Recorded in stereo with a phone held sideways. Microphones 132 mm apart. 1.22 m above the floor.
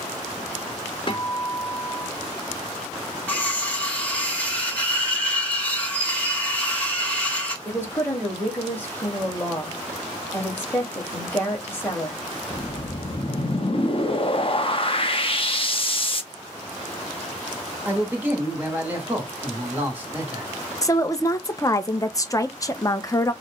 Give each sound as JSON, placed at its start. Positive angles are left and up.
{"t": 1.1, "sound": "a guitar", "side_deg": 40, "distance_m": 1.7}
{"t": 3.3, "sound": "cutlery clinking", "side_deg": 10, "distance_m": 3.5}
{"t": 7.7, "sound": "a woman speaking", "side_deg": 15, "distance_m": 2.5}
{"t": 12.5, "sound": "a whoosh", "side_deg": 45, "distance_m": 0.8}
{"t": 17.9, "sound": "a man speaking", "side_deg": -15, "distance_m": 1.9}
{"t": 20.8, "sound": "a woman speaking", "side_deg": 25, "distance_m": 0.8}